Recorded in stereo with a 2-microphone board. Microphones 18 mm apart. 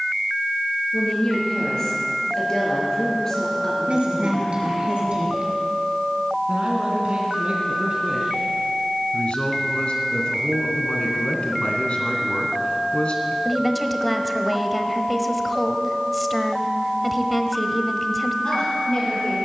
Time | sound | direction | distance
0.9 | a woman speaking | 25° left (ahead or behind) | 5 m
3.9 | a woman speaking | 70° right (ahead or behind) | 4.5 m
6.5 | a man speaking | 65° right (ahead or behind) | 2.5 m
9.1 | a man speaking | 65° left (ahead or behind) | 2.5 m
13.4 | a woman speaking | centre (ahead or behind) | 1.0 m
18.4 | a woman speaking | 35° left (ahead or behind) | 6 m